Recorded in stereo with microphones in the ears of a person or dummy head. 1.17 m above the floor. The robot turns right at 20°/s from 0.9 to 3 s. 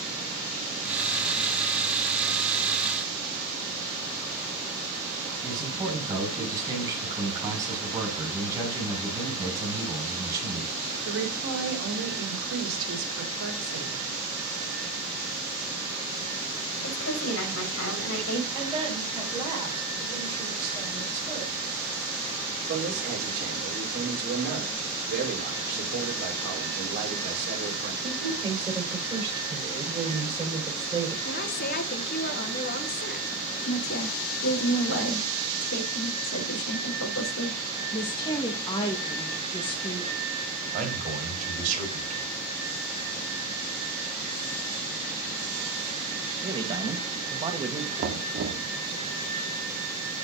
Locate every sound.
5.4 s a man speaking: 20° right (ahead or behind), 6.5 m
11.1 s a woman speaking: 75° right (ahead or behind), 3.5 m
16.8 s a woman speaking: 75° left (ahead or behind), 5 m
18.5 s a woman speaking: 25° right (ahead or behind), 4 m
22.7 s a man speaking: 55° right (ahead or behind), 4.5 m
28.0 s a woman speaking: 25° right (ahead or behind), 6 m
31.2 s a woman speaking: 50° left (ahead or behind), 1.0 m
33.7 s a woman speaking: 60° left (ahead or behind), 4 m
37.9 s a woman speaking: 20° left (ahead or behind), 1.8 m
40.7 s a man speaking: 45° right (ahead or behind), 5 m
46.4 s a man speaking: 25° right (ahead or behind), 1.7 m
48.0 s knocking: 55° right (ahead or behind), 1.4 m